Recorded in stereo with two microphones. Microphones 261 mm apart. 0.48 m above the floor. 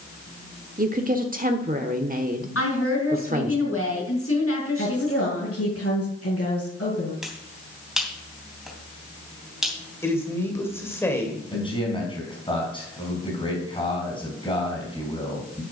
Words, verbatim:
You could get a temporary maid. I heard her sweeping away, and soon after she was gone, Makith comes and goes openly. It is needless to say, a geometric thought of the great cause of God, if you will,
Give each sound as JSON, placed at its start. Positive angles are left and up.
{"t": 0.8, "sound": "a woman speaking", "side_deg": -35, "distance_m": 1.0}
{"t": 2.5, "sound": "a woman speaking", "side_deg": 60, "distance_m": 4.5}
{"t": 4.8, "sound": "a woman speaking", "side_deg": 55, "distance_m": 7.0}
{"t": 7.2, "sound": "a finger snap", "side_deg": 0, "distance_m": 3.5}
{"t": 10.0, "sound": "a woman speaking", "side_deg": 10, "distance_m": 2.0}
{"t": 11.5, "sound": "a man speaking", "side_deg": 20, "distance_m": 4.0}